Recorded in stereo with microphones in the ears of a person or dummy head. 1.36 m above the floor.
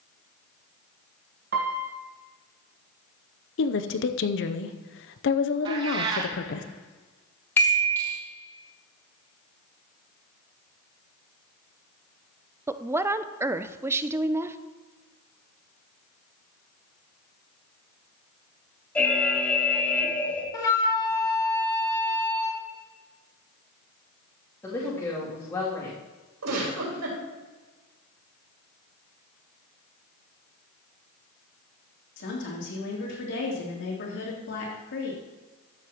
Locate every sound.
1.5 s a piano: 50° right (ahead or behind), 1.6 m
3.6 s a woman speaking: 55° left (ahead or behind), 0.7 m
5.7 s a cat meowing: 15° right (ahead or behind), 0.8 m
7.6 s a chime: 15° left (ahead or behind), 2.5 m
12.7 s a woman speaking: 15° right (ahead or behind), 0.5 m
18.9 s an alarm: centre (ahead or behind), 1.3 m
20.5 s a flute: 20° left (ahead or behind), 1.7 m
24.6 s a woman speaking: 15° left (ahead or behind), 3 m
26.4 s a giggle: 75° right (ahead or behind), 4 m
32.2 s a woman speaking: 65° left (ahead or behind), 3 m